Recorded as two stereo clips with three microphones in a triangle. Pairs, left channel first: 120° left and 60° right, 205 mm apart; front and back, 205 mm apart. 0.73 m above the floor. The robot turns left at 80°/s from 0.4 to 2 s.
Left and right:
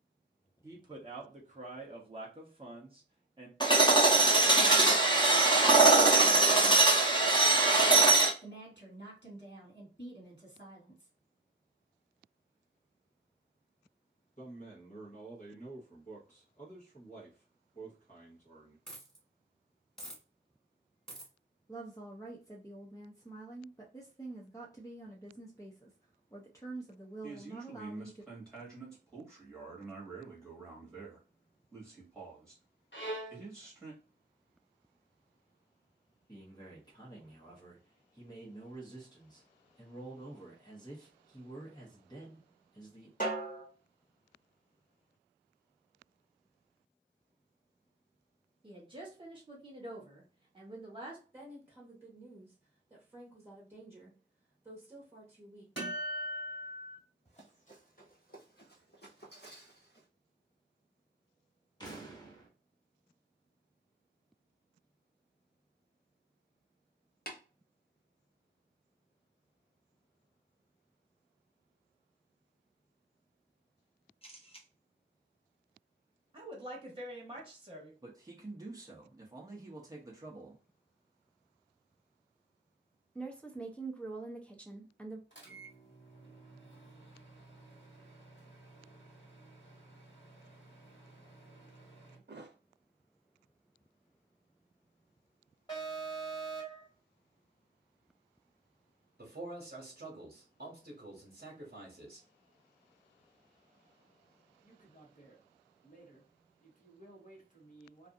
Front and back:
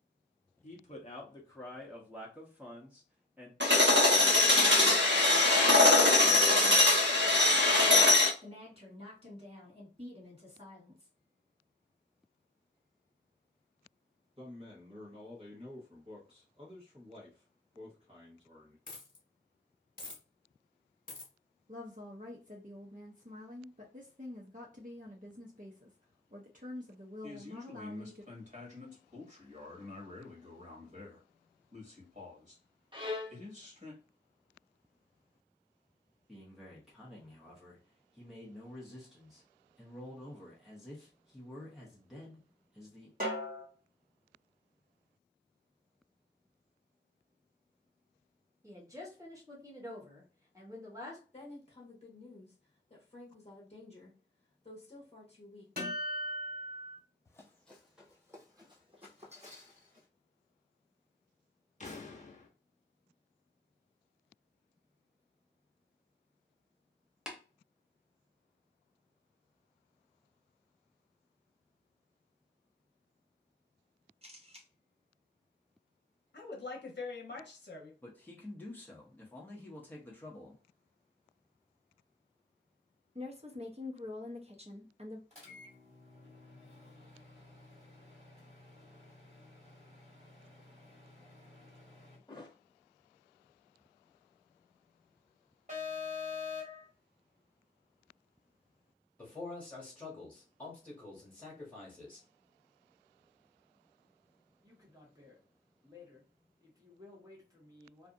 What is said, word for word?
He put out the cry of lack of funds and... The magter knocked him down and beat him into silence. Some men learn all they know from books, others from life. Both kinds are in... Love's all right, said the old man, smiling, but this thing has got to be on a business basis, or the terms of the will will not allow me to... He is usually in Miss Plantagenet's poultry yard, and I rarely go round there. Lucy paused. It is strange. Being very cunning, however, he made no resistance, and rolled over as if he were as dead as the... He had just finished looking it over, and when the last... Then had come the good news that Frank was out of danger, though still far too weak. I would like it very much, sir. But he can do so, if only he will take the trouble. Nurse was making gruel in the kitchen, and the... Before us are struggles, obstacles, and sacrifices. You could not bear it. Later, if you will wait for me in what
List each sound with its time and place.
0.6 s a man speaking: 5° left, 0.7 m; by 3.5 s 105° right, 0.7 m
3.6 s hammering: 175° right, 0.8 m
8.4 s a woman speaking: 125° left, 1.9 m
14.4 s a man speaking: 140° left, 1.1 m
18.9 s a dropped coin: 35° left, 0.9 m
21.7 s a woman speaking: 175° right, 0.5 m
27.2 s a man speaking: 155° right, 1.4 m
32.9 s a violin: 115° left, 0.7 m
36.3 s a man speaking: 95° left, 0.9 m
43.2 s a snare drum: 150° left, 1.7 m
48.6 s a woman speaking: 115° right, 1.1 m
51.3 s a woman speaking: 5° left, 0.9 m
55.8 s a guitar: 140° left, 1.4 m
57.2 s running footsteps: 70° left, 1.2 m; by 60.1 s 145° left, 1.6 m
61.8 s an explosion: 55° left, 0.8 m
67.3 s tapping: 95° left, 0.8 m
74.2 s a camera shutter: 150° left, 0.7 m
76.3 s a woman speaking: straight ahead, 0.8 m
78.0 s a man speaking: 60° right, 0.7 m
83.2 s a woman speaking: 160° right, 0.6 m
85.3 s a microwave: 125° left, 1.6 m
92.3 s a thud: 65° right, 0.7 m
95.7 s an alarm: 175° left, 2.0 m
99.2 s a man speaking: 80° right, 1.0 m
104.6 s a man speaking: 115° left, 1.2 m